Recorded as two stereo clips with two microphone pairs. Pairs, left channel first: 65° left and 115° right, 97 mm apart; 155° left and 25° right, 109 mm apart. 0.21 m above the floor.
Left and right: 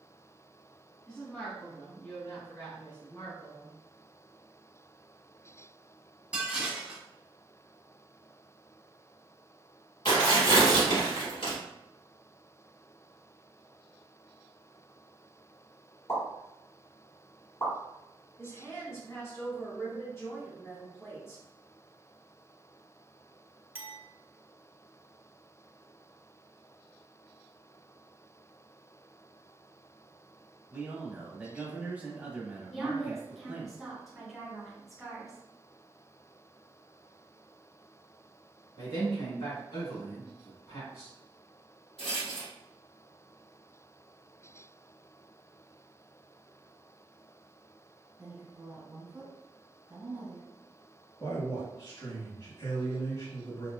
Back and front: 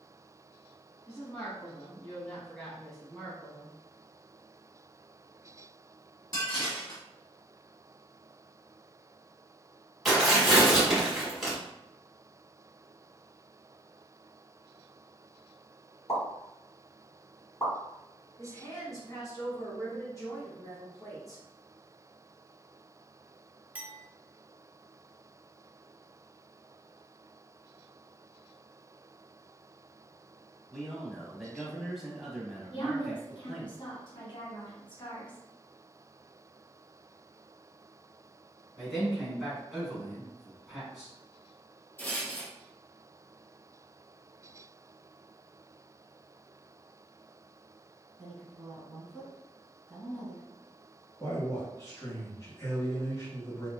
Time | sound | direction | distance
1.1 | a woman speaking | 145° left | 1.3 m
6.3 | dishes clattering | 175° left | 1.1 m
10.1 | tearing paper | 65° left | 1.9 m
16.1 | a pop | 110° left | 1.7 m
18.4 | a woman speaking | 115° left | 1.6 m
23.8 | a clink | 85° right | 0.8 m
30.7 | a man speaking | 100° right | 1.0 m
32.7 | a woman speaking | 160° left | 1.6 m
38.8 | a man speaking | 65° left | 1.8 m
42.0 | a rattle | 85° left | 1.7 m
48.2 | a woman speaking | 100° right | 1.6 m
51.2 | a man speaking | 105° left | 2.0 m